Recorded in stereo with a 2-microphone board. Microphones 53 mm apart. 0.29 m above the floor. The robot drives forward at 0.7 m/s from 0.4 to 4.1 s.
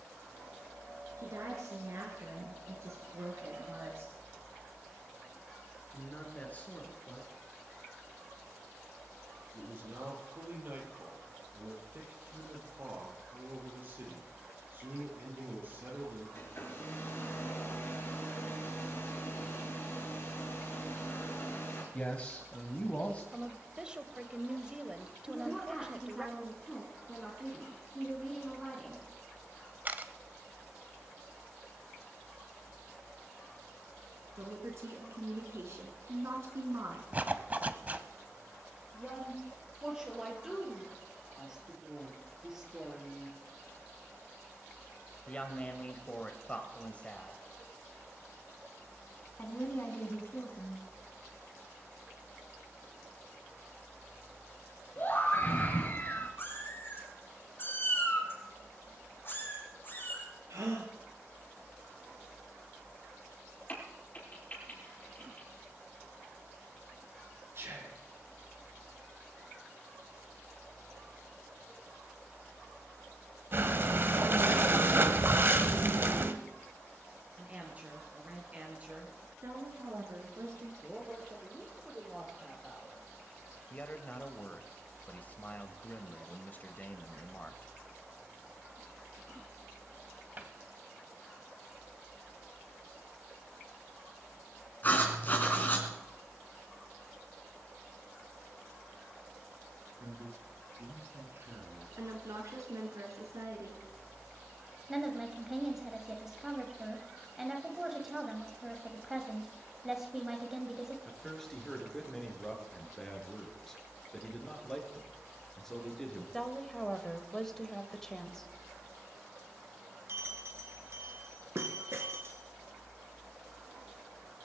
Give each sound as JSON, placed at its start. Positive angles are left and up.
{"t": 1.2, "sound": "a woman speaking", "side_deg": -75, "distance_m": 4.0}
{"t": 5.9, "sound": "a man speaking", "side_deg": 30, "distance_m": 4.5}
{"t": 9.5, "sound": "a man speaking", "side_deg": -40, "distance_m": 7.0}
{"t": 16.4, "sound": "a hair dryer", "side_deg": 50, "distance_m": 4.0}
{"t": 21.9, "sound": "a man speaking", "side_deg": 25, "distance_m": 1.7}
{"t": 23.3, "sound": "a woman speaking", "side_deg": -15, "distance_m": 1.0}
{"t": 25.3, "sound": "a woman speaking", "side_deg": 0, "distance_m": 3.0}
{"t": 29.9, "sound": "a camera shutter", "side_deg": -35, "distance_m": 1.0}
{"t": 34.4, "sound": "a woman speaking", "side_deg": -55, "distance_m": 3.0}
{"t": 37.1, "sound": "a zipper", "side_deg": -30, "distance_m": 0.9}
{"t": 38.9, "sound": "a woman speaking", "side_deg": -10, "distance_m": 6.0}
{"t": 45.3, "sound": "a woman speaking", "side_deg": 25, "distance_m": 1.7}
{"t": 49.4, "sound": "a woman speaking", "side_deg": 45, "distance_m": 3.5}
{"t": 55.0, "sound": "a scream", "side_deg": 35, "distance_m": 4.0}
{"t": 56.4, "sound": "a cat meowing", "side_deg": 45, "distance_m": 5.5}
{"t": 60.5, "sound": "a gasp", "side_deg": -80, "distance_m": 4.5}
{"t": 63.7, "sound": "a crack", "side_deg": 30, "distance_m": 5.0}
{"t": 67.5, "sound": "whispering", "side_deg": -50, "distance_m": 5.5}
{"t": 73.5, "sound": "breathing", "side_deg": -45, "distance_m": 1.4}
{"t": 77.4, "sound": "a man speaking", "side_deg": -30, "distance_m": 4.0}
{"t": 79.4, "sound": "a woman speaking", "side_deg": -60, "distance_m": 4.5}
{"t": 80.8, "sound": "a man speaking", "side_deg": -5, "distance_m": 5.0}
{"t": 83.7, "sound": "a man speaking", "side_deg": 35, "distance_m": 1.3}
{"t": 90.4, "sound": "a cupboard door", "side_deg": -35, "distance_m": 1.8}
{"t": 94.8, "sound": "writing", "side_deg": 35, "distance_m": 3.5}
{"t": 100.0, "sound": "a man speaking", "side_deg": -45, "distance_m": 3.5}
{"t": 102.0, "sound": "a woman speaking", "side_deg": -75, "distance_m": 4.5}
{"t": 104.9, "sound": "a woman speaking", "side_deg": -10, "distance_m": 1.6}
{"t": 111.0, "sound": "a man speaking", "side_deg": 10, "distance_m": 4.5}
{"t": 116.3, "sound": "a woman speaking", "side_deg": 10, "distance_m": 1.5}
{"t": 120.1, "sound": "a bell", "side_deg": -50, "distance_m": 1.9}